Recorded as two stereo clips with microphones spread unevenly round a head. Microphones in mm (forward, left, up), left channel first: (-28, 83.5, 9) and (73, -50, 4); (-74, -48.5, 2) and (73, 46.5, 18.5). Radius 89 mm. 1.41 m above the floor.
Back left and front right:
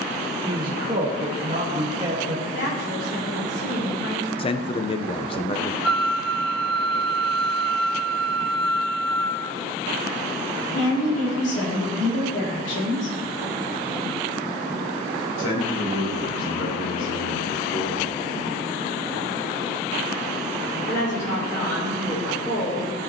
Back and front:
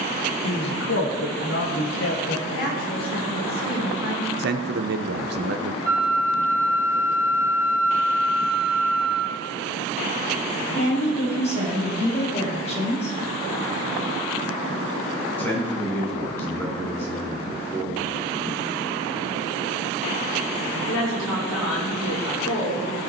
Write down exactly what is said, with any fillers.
Quote, it cannot be kept, but the actual scientific scheme behind send for the midwives and let them. Can we be concerned with either of their actions? Send for the midwives and let them examine the report. Let's talk on the report.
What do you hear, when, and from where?
0.4 s a man speaking: 120° right, 1.6 m
2.5 s a woman speaking: 175° left, 5 m
4.4 s a man speaking: 65° left, 0.8 m
5.8 s a flute: 100° left, 1.7 m
10.8 s a woman speaking: 155° left, 4 m
15.4 s a man speaking: 135° left, 5 m
20.9 s a woman speaking: 160° right, 6.5 m